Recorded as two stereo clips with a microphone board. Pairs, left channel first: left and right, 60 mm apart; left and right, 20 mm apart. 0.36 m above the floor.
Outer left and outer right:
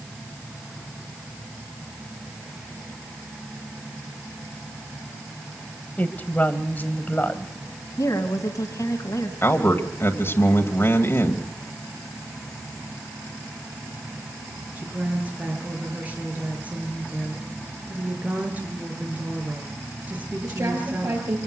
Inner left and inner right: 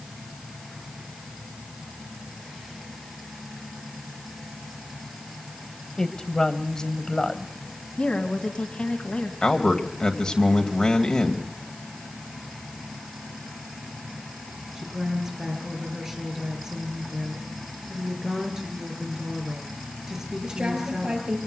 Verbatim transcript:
It runs in the blood. Albert, at this moment, ran in. She glanced back over her shoulder at Sir Hubert, as he had gone to the open doorway to speak to Mistress Estrella.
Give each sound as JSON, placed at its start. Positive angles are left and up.
{"t": 6.0, "sound": "a woman speaking", "side_deg": 30, "distance_m": 1.5}
{"t": 8.0, "sound": "a woman speaking", "side_deg": 65, "distance_m": 2.5}
{"t": 9.4, "sound": "a man speaking", "side_deg": 40, "distance_m": 1.9}
{"t": 14.8, "sound": "a woman speaking", "side_deg": -25, "distance_m": 5.0}
{"t": 20.4, "sound": "a woman speaking", "side_deg": -65, "distance_m": 7.0}